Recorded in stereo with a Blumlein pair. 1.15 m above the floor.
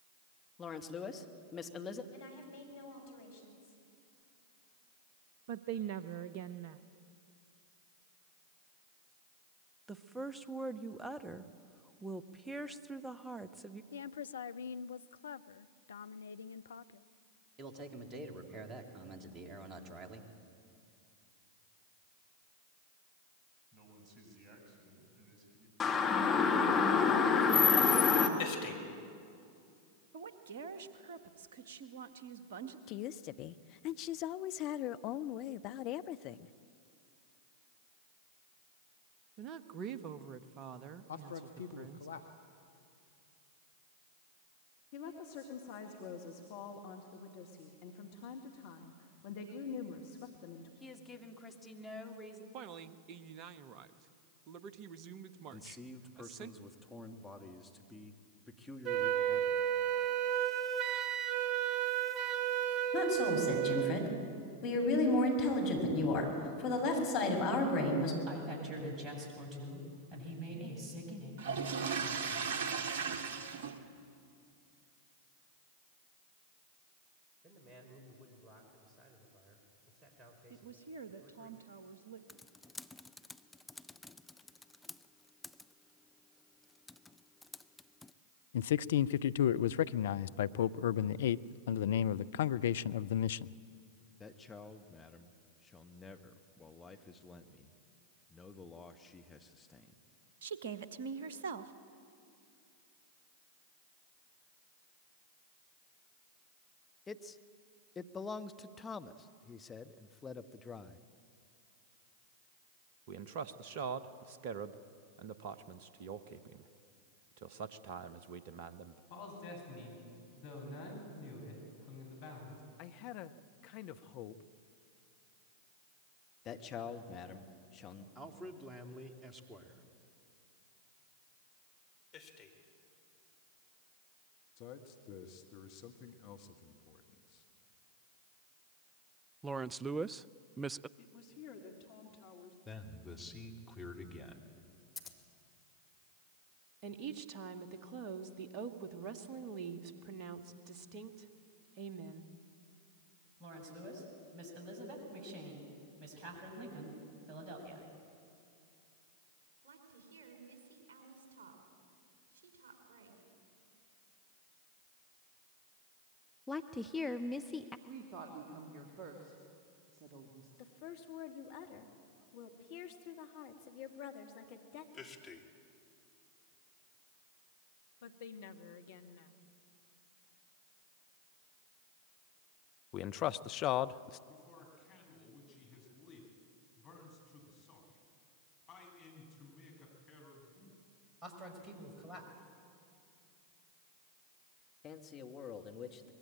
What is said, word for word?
Lawrence Lewis, Miss Elizabeth... And I have made no alterations. But they never again met. The first word you utter will pierce through the hearts of you. The Empress Irene was clever, dominating, and popular. It'll take him a day to repair that, commented the aeronaut dryly. No one sees the accident and is nifty. For what garish purpose could she want to use Bungie? She used to be, and she's always had her own way about everything. Do not grieve over it, Father, answered the prince. He let the circumcised roses fall onto the window seat, and from time to time, when they grew numerous, swept them into... He has given Christie no reason... Finally, eighty-nine arrived. Liberty resumed its march. Conceived persons with torn bodies to be peculiarly happy. Not so, said Jimfred. We are really more intelligent than you are, for the left side of our brain was... I ventured a jest or two, and he made a sickening... Then the man moved the wooden block to the side of the fire and sat down facing... It was here that Tom Towers lived. In sixteen fifty-two, it was recognized by Pope Urban the Eighth under the name of the Congregation of the Mission. That child, madam, shall never, while life is lent me, know the loss she has sustained. She gave it to me herself. It's, it belongs to Thomas, he said, and fled up the drive. We entrust the shard, the scarab, and the parchments to your keeping, till such time as we demand them. Paul's destiny, though none knew it, hung in the balance. I had a kind of hope. That child, madam, shall... Alfred Lamley, Esquire. Fifty. Besides this, there is something else of importance. Lawrence Lewis, Miss... It was here that Tom Towers... Then the scene cleared again. And each time at the close, the oak with rustling leaves pronounced distinct Amen. Lawrence Lewis, Miss Elizabeth McShane, Miss Catherine Lincoln, Philadelphia. Like to hear Missy Alice talk. She talked great. Like to hear Missy... We thought you'd come here first, said old Miss... The first word you utter will pierce through the hearts of your brothers like a death... Fifty. But they never again met. We entrust the shard... Before a candle which he has lit burns to the socket, I aim to make a pair of you. Ostrog's people have collapsed. Fancy a world in which... The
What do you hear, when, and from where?
0.6 s a woman speaking: 20° left, 2 m
2.1 s a woman speaking: 65° left, 6.5 m
5.5 s a woman speaking: 50° right, 0.7 m
9.9 s a woman speaking: 5° right, 1.2 m
13.9 s a woman speaking: 65° left, 0.6 m
17.6 s a man speaking: 25° right, 3 m
23.7 s a man speaking: 25° right, 8 m
25.8 s a siren: 20° left, 2.5 m
28.4 s a man speaking: 50° left, 5.5 m
30.1 s a woman speaking: 60° right, 1.7 m
32.9 s a woman speaking: 40° left, 0.8 m
39.4 s a woman speaking: 35° right, 1.2 m
41.1 s a man speaking: 70° left, 1.2 m
44.9 s a woman speaking: 50° left, 2.0 m
50.8 s a woman speaking: 10° left, 3 m
52.5 s a man speaking: 40° right, 1.2 m
55.5 s a man speaking: 5° left, 2.5 m
58.9 s a flute: 20° right, 1.3 m
62.9 s a woman speaking: 40° left, 7 m
68.3 s a woman speaking: 25° right, 9 m
71.4 s a toilet flushing: 55° right, 1.7 m
77.4 s a man speaking: 15° right, 4.5 m
80.5 s a woman speaking: 65° right, 1.1 m
82.3 s typing on a keyboard: 5° left, 0.6 m
88.5 s a man speaking: 60° left, 0.5 m
94.2 s a man speaking: 15° left, 1.5 m
100.4 s a woman speaking: 60° right, 1.3 m
107.1 s a man speaking: 15° left, 1.0 m
113.1 s a man speaking: 50° right, 1.0 m
119.1 s a man speaking: 50° left, 9.5 m
122.8 s a man speaking: 40° left, 1.0 m
126.5 s a man speaking: 30° left, 2 m
128.2 s a man speaking: 15° right, 2.5 m
132.1 s a man speaking: 30° left, 4.5 m
134.6 s a man speaking: 40° left, 1.6 m
139.4 s a woman speaking: 10° right, 0.6 m
141.0 s a woman speaking: 45° left, 2.5 m
142.7 s a man speaking: 5° left, 3.5 m
145.0 s scissors: 15° left, 2 m
146.8 s a woman speaking: 40° right, 2.0 m
153.4 s a woman speaking: 30° right, 7.5 m
159.6 s a woman speaking: 65° right, 4.5 m
166.5 s a woman speaking: 10° left, 0.8 m
167.9 s a woman speaking: 30° right, 3 m
170.6 s a woman speaking: 45° left, 2.5 m
174.9 s a man speaking: 15° left, 3.5 m
178.0 s a woman speaking: 55° left, 1.6 m
182.9 s a man speaking: 35° left, 0.7 m
184.3 s a man speaking: 30° left, 7 m
191.2 s a man speaking: 15° right, 6 m
194.8 s a man speaking: 30° left, 2 m